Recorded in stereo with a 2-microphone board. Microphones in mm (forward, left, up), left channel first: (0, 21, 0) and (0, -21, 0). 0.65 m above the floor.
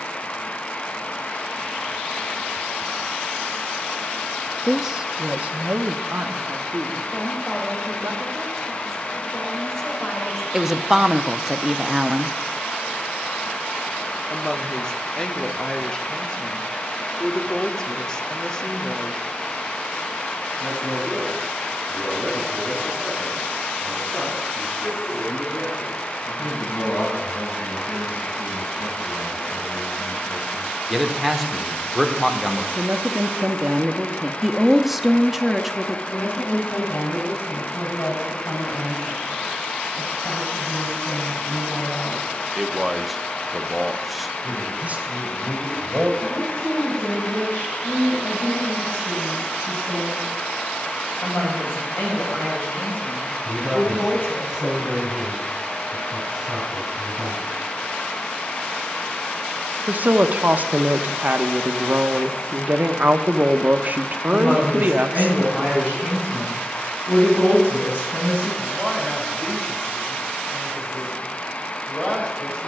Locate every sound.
4.7 s a woman speaking: 5° right (ahead or behind), 0.6 m; by 8.1 s 70° right (ahead or behind), 1.9 m
7.1 s a woman speaking: 10° left (ahead or behind), 2.5 m
10.5 s a woman speaking: 10° right (ahead or behind), 0.6 m
14.3 s a woman speaking: 15° left (ahead or behind), 1.0 m
20.6 s a man speaking: 30° left (ahead or behind), 5.5 m
26.3 s a man speaking: 80° left, 4 m
30.9 s a man speaking: centre (ahead or behind), 1.5 m
32.8 s a woman speaking: 35° right (ahead or behind), 0.9 m
34.4 s a woman speaking: 5° right (ahead or behind), 0.9 m
36.1 s a woman speaking: 60° left (ahead or behind), 4 m
42.5 s a man speaking: 5° right (ahead or behind), 0.7 m
44.4 s a man speaking: 40° right (ahead or behind), 2.5 m
46.2 s a woman speaking: 75° left (ahead or behind), 4.5 m
51.2 s a woman speaking: 50° left (ahead or behind), 4.5 m
53.4 s a man speaking: 15° right (ahead or behind), 4.5 m
59.9 s a woman speaking: 45° right (ahead or behind), 0.8 m
64.3 s a woman speaking: 60° left (ahead or behind), 7.5 m
68.6 s a man speaking: 25° left (ahead or behind), 3 m